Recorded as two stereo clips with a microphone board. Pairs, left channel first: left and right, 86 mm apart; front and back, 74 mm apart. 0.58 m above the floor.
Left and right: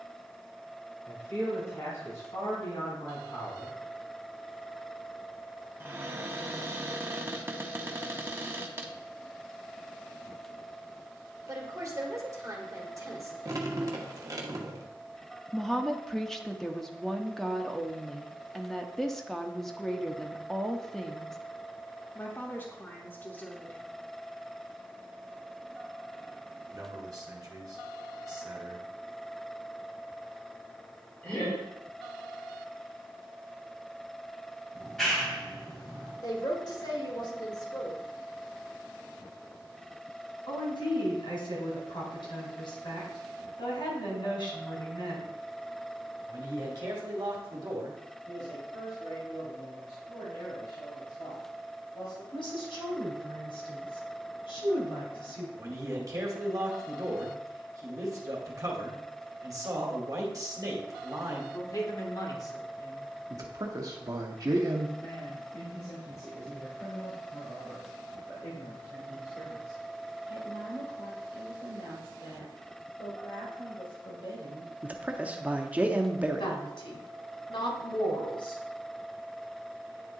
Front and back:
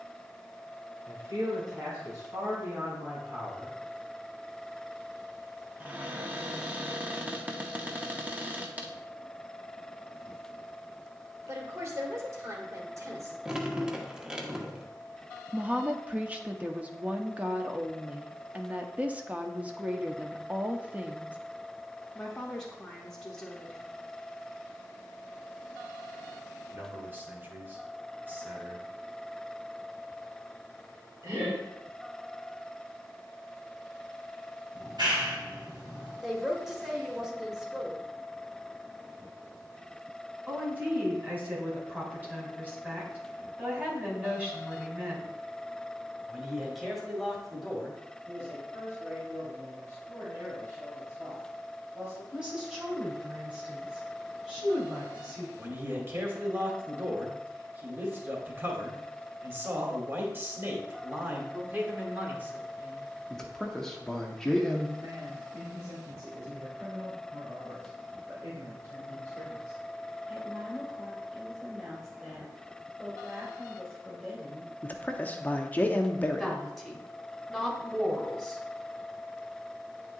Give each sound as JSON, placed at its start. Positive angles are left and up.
{"t": 1.1, "sound": "a man speaking", "azimuth_deg": 145, "distance_m": 4.0}
{"t": 5.8, "sound": "a cupboard door", "azimuth_deg": -130, "distance_m": 0.8}
{"t": 11.5, "sound": "a woman speaking", "azimuth_deg": -140, "distance_m": 1.8}
{"t": 13.4, "sound": "dripping", "azimuth_deg": -110, "distance_m": 1.0}
{"t": 15.5, "sound": "a woman speaking", "azimuth_deg": 170, "distance_m": 0.6}
{"t": 22.1, "sound": "a woman speaking", "azimuth_deg": 70, "distance_m": 0.9}
{"t": 26.7, "sound": "a man speaking", "azimuth_deg": -125, "distance_m": 2.0}
{"t": 31.2, "sound": "laughter", "azimuth_deg": 150, "distance_m": 3.0}
{"t": 34.8, "sound": "a clap", "azimuth_deg": 175, "distance_m": 2.5}
{"t": 36.2, "sound": "a woman speaking", "azimuth_deg": 100, "distance_m": 1.5}
{"t": 40.5, "sound": "a woman speaking", "azimuth_deg": 115, "distance_m": 3.5}
{"t": 46.3, "sound": "a man speaking", "azimuth_deg": -95, "distance_m": 1.6}
{"t": 48.2, "sound": "a man speaking", "azimuth_deg": 130, "distance_m": 3.0}
{"t": 52.3, "sound": "a woman speaking", "azimuth_deg": 105, "distance_m": 3.0}
{"t": 55.6, "sound": "a man speaking", "azimuth_deg": -130, "distance_m": 2.0}
{"t": 61.5, "sound": "a man speaking", "azimuth_deg": 125, "distance_m": 1.6}
{"t": 63.3, "sound": "a man speaking", "azimuth_deg": -80, "distance_m": 0.7}
{"t": 65.0, "sound": "a man speaking", "azimuth_deg": 140, "distance_m": 1.9}
{"t": 70.3, "sound": "a woman speaking", "azimuth_deg": 95, "distance_m": 3.0}
{"t": 74.8, "sound": "a man speaking", "azimuth_deg": -40, "distance_m": 0.6}
{"t": 76.4, "sound": "a woman speaking", "azimuth_deg": 90, "distance_m": 2.0}